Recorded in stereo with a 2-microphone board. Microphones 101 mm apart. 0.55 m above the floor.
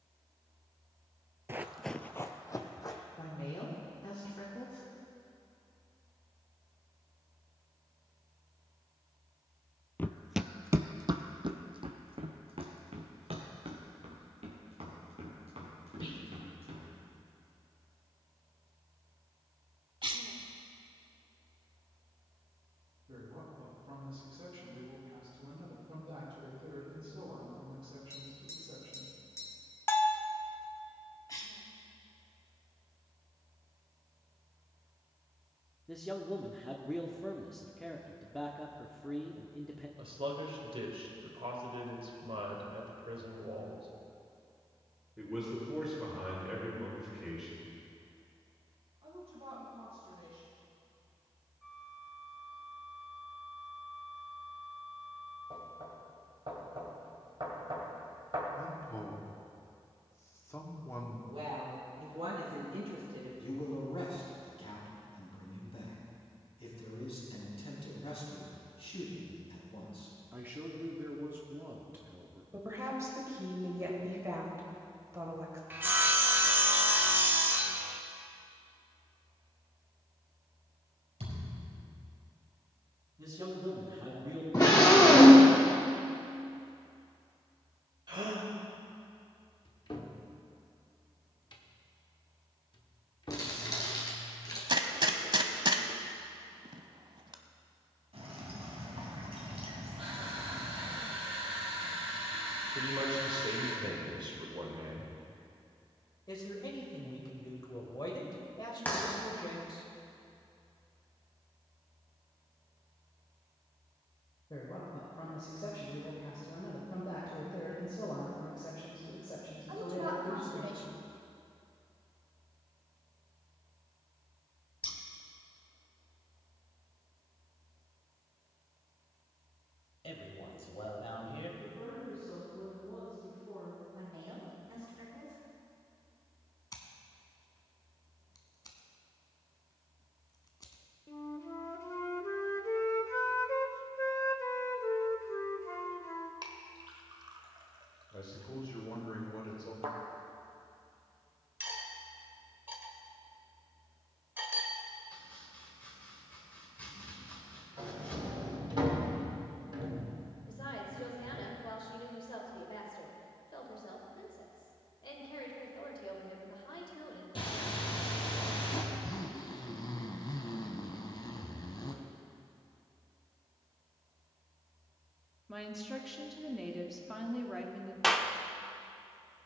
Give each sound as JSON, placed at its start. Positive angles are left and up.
{"t": 1.5, "sound": "running footsteps", "side_deg": -25, "distance_m": 0.5}
{"t": 3.2, "sound": "a woman speaking", "side_deg": 50, "distance_m": 1.5}
{"t": 10.0, "sound": "running footsteps", "side_deg": 20, "distance_m": 0.5}
{"t": 16.0, "sound": "whispering", "side_deg": 60, "distance_m": 2.0}
{"t": 20.0, "sound": "a cough", "side_deg": -55, "distance_m": 1.2}
{"t": 23.1, "sound": "a man speaking", "side_deg": -60, "distance_m": 4.0}
{"t": 28.1, "sound": "tapping", "side_deg": 30, "distance_m": 3.0}
{"t": 29.9, "sound": "a bell", "side_deg": 20, "distance_m": 0.8}
{"t": 31.3, "sound": "a cough", "side_deg": 35, "distance_m": 1.5}
{"t": 35.9, "sound": "a man speaking", "side_deg": 5, "distance_m": 0.8}
{"t": 40.0, "sound": "a man speaking", "side_deg": -65, "distance_m": 1.9}
{"t": 45.2, "sound": "a man speaking", "side_deg": -5, "distance_m": 2.5}
{"t": 49.0, "sound": "a woman speaking", "side_deg": -65, "distance_m": 3.5}
{"t": 51.6, "sound": "a flute", "side_deg": -5, "distance_m": 1.7}
{"t": 55.5, "sound": "knocking", "side_deg": -50, "distance_m": 2.5}
{"t": 58.5, "sound": "a man speaking", "side_deg": 30, "distance_m": 1.5}
{"t": 61.3, "sound": "a woman speaking", "side_deg": -80, "distance_m": 4.5}
{"t": 63.4, "sound": "a man speaking", "side_deg": 70, "distance_m": 4.5}
{"t": 70.3, "sound": "a man speaking", "side_deg": -25, "distance_m": 1.2}
{"t": 72.5, "sound": "a woman speaking", "side_deg": -30, "distance_m": 2.5}
{"t": 75.7, "sound": "sawing", "side_deg": -20, "distance_m": 0.8}
{"t": 81.2, "sound": "a thud", "side_deg": -90, "distance_m": 5.0}
{"t": 83.2, "sound": "a man speaking", "side_deg": -35, "distance_m": 5.0}
{"t": 84.5, "sound": "a scream", "side_deg": 35, "distance_m": 1.2}
{"t": 88.1, "sound": "a gasp", "side_deg": -50, "distance_m": 1.9}
{"t": 89.7, "sound": "a cupboard door", "side_deg": 50, "distance_m": 1.1}
{"t": 93.3, "sound": "crumpling", "side_deg": 40, "distance_m": 2.5}
{"t": 94.7, "sound": "a gunshot", "side_deg": -50, "distance_m": 0.8}
{"t": 98.1, "sound": "dripping", "side_deg": -75, "distance_m": 2.5}
{"t": 100.0, "sound": "crushing", "side_deg": -70, "distance_m": 3.0}
{"t": 102.8, "sound": "a man speaking", "side_deg": -50, "distance_m": 2.0}
{"t": 106.3, "sound": "a man speaking", "side_deg": 45, "distance_m": 1.9}
{"t": 108.8, "sound": "writing", "side_deg": 15, "distance_m": 3.5}
{"t": 114.5, "sound": "a man speaking", "side_deg": 45, "distance_m": 2.0}
{"t": 119.7, "sound": "a woman speaking", "side_deg": -55, "distance_m": 2.5}
{"t": 124.8, "sound": "scissors", "side_deg": 65, "distance_m": 1.4}
{"t": 130.0, "sound": "a man speaking", "side_deg": 70, "distance_m": 2.0}
{"t": 131.6, "sound": "a woman speaking", "side_deg": 20, "distance_m": 4.0}
{"t": 133.9, "sound": "a woman speaking", "side_deg": -40, "distance_m": 5.0}
{"t": 136.7, "sound": "scissors", "side_deg": 40, "distance_m": 1.2}
{"t": 141.1, "sound": "a flute", "side_deg": 30, "distance_m": 0.6}
{"t": 146.4, "sound": "a clink", "side_deg": -50, "distance_m": 1.2}
{"t": 148.1, "sound": "a man speaking", "side_deg": 50, "distance_m": 2.0}
{"t": 149.8, "sound": "a thud", "side_deg": -80, "distance_m": 1.8}
{"t": 151.6, "sound": "cutlery clinking", "side_deg": -20, "distance_m": 1.1}
{"t": 155.1, "sound": "chopping", "side_deg": 20, "distance_m": 2.5}
{"t": 157.8, "sound": "a sliding door", "side_deg": -50, "distance_m": 1.6}
{"t": 160.5, "sound": "a woman speaking", "side_deg": 55, "distance_m": 2.0}
{"t": 167.3, "sound": "breathing", "side_deg": 60, "distance_m": 2.5}
{"t": 168.9, "sound": "a zipper", "side_deg": 45, "distance_m": 1.0}
{"t": 175.5, "sound": "a woman speaking", "side_deg": 0, "distance_m": 1.0}
{"t": 178.0, "sound": "a clap", "side_deg": 5, "distance_m": 0.7}